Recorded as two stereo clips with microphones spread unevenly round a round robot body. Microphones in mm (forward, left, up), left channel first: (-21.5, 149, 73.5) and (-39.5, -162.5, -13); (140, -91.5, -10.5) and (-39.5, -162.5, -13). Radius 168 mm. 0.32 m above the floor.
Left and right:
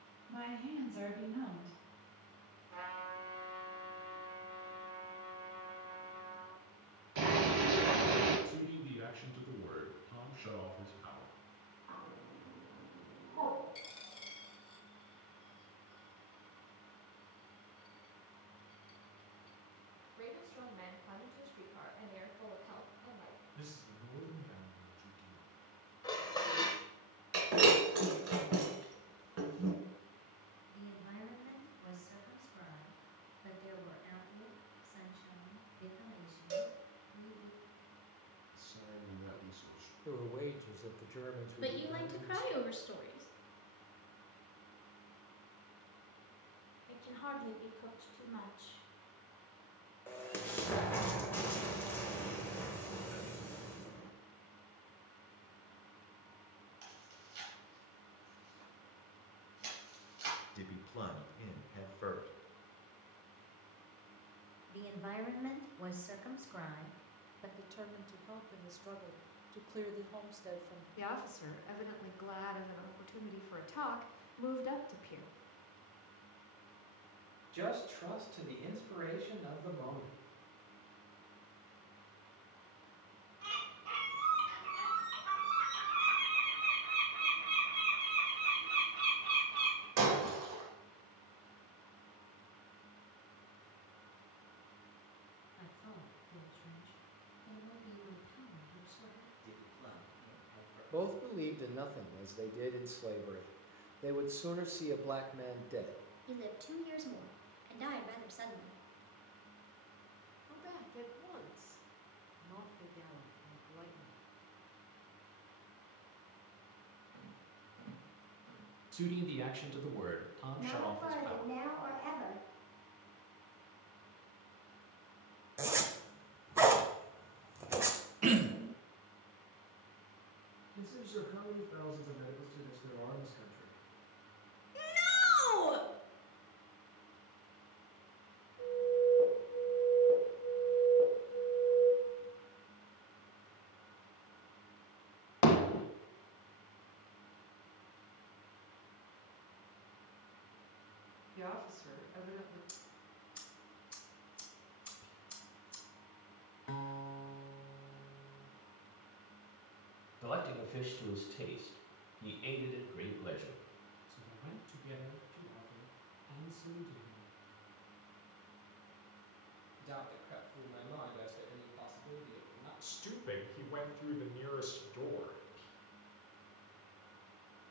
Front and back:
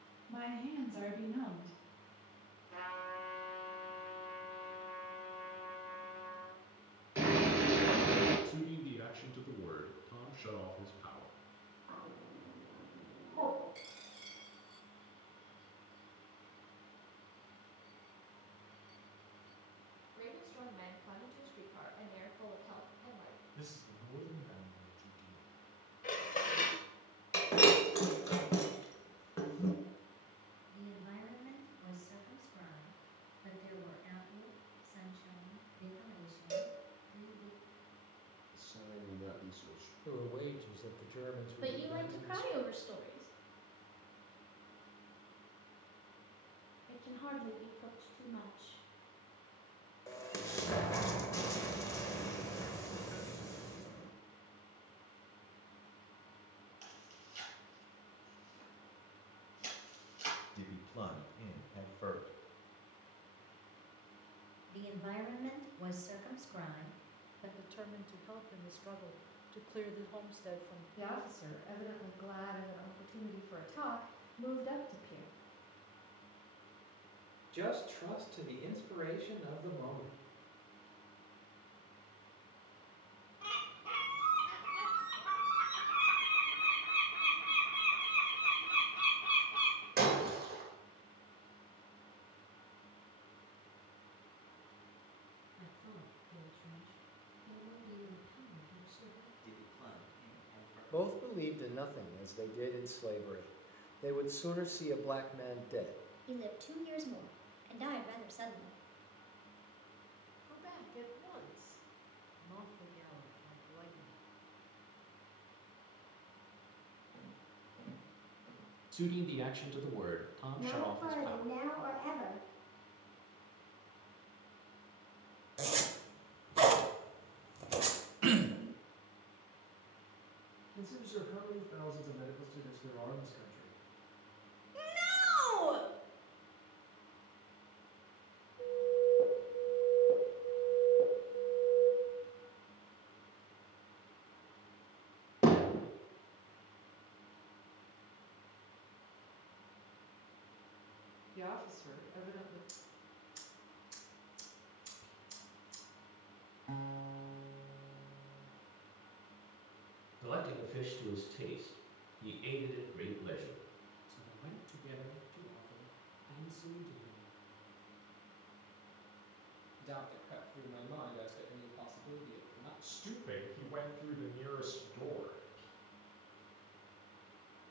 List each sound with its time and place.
0.3 s a woman speaking: 80° right, 3 m
2.7 s a trumpet: 70° right, 4.5 m
7.2 s boiling: 80° right, 3.5 m
8.4 s a man speaking: 50° right, 2.5 m
11.9 s a bird: 125° right, 2.5 m
13.8 s a dropped coin: 155° left, 1.0 m
20.2 s a woman speaking: 95° right, 2.5 m
23.6 s a man speaking: 90° right, 2.5 m
26.0 s dishes clattering: 5° right, 0.7 m
27.3 s breaking glass: 55° right, 2 m
30.7 s a woman speaking: 130° right, 2.5 m
36.5 s a cowbell: 110° right, 2 m
38.5 s a man speaking: 95° right, 4 m
40.0 s a man speaking: 15° right, 0.9 m
41.6 s a woman speaking: 135° left, 1.3 m
46.9 s a woman speaking: 50° left, 1.4 m
50.1 s an explosion: 25° right, 1.2 m
56.8 s chewing: 105° right, 4 m
60.5 s a man speaking: 40° left, 0.9 m
64.7 s a woman speaking: 150° right, 1.4 m
67.6 s a woman speaking: 90° right, 1.0 m
71.0 s a woman speaking: 85° left, 1.1 m
77.5 s a man speaking: 100° right, 4 m
83.4 s a bird: 80° right, 3.5 m
90.0 s breaking glass: 120° right, 2.5 m
95.6 s a woman speaking: 145° left, 2.5 m
99.4 s a man speaking: 75° right, 3 m
100.9 s a man speaking: 50° right, 0.9 m
106.3 s a woman speaking: 115° right, 1.5 m
110.5 s a woman speaking: 100° right, 1.5 m
117.1 s a rattle: 85° right, 3.5 m
118.9 s a man speaking: 95° right, 2 m
120.6 s a woman speaking: 85° right, 4 m
125.6 s a zipper: 140° right, 0.9 m
128.2 s throat clearing: 160° right, 0.6 m
130.7 s a man speaking: 85° right, 2.5 m
134.8 s a shout: 130° left, 0.9 m
138.6 s an alarm: 100° right, 3.5 m
145.4 s hammering: 90° left, 1.0 m
151.3 s a woman speaking: 105° right, 3 m
152.7 s ticking: straight behind, 2 m
155.0 s whispering: 60° left, 2 m
156.7 s a guitar: 145° left, 0.6 m
160.2 s a man speaking: 175° left, 2 m
164.1 s a man speaking: 85° right, 4 m
169.8 s a man speaking: 125° right, 1.7 m
172.8 s a man speaking: 125° left, 1.8 m
175.6 s whispering: 70° left, 1.4 m